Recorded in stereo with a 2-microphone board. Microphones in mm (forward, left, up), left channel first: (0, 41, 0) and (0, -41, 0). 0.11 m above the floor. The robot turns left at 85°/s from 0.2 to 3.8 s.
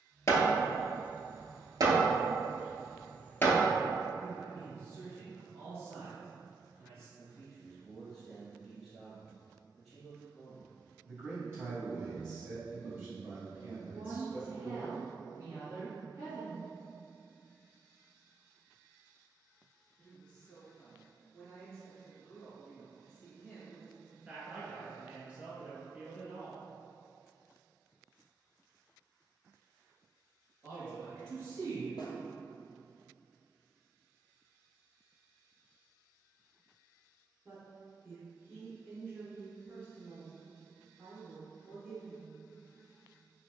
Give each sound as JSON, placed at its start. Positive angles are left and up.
{"t": 0.3, "sound": "hammering", "side_deg": 40, "distance_m": 0.6}
{"t": 4.2, "sound": "a man speaking", "side_deg": -25, "distance_m": 1.6}
{"t": 7.2, "sound": "a man speaking", "side_deg": 0, "distance_m": 1.9}
{"t": 11.0, "sound": "a man speaking", "side_deg": -30, "distance_m": 1.9}
{"t": 13.9, "sound": "a woman speaking", "side_deg": -45, "distance_m": 1.8}
{"t": 20.0, "sound": "a woman speaking", "side_deg": 10, "distance_m": 1.1}
{"t": 24.1, "sound": "a man speaking", "side_deg": -20, "distance_m": 1.8}
{"t": 30.6, "sound": "a man speaking", "side_deg": -35, "distance_m": 2.0}
{"t": 32.0, "sound": "a snare drum", "side_deg": 65, "distance_m": 0.9}
{"t": 37.5, "sound": "a woman speaking", "side_deg": -25, "distance_m": 1.4}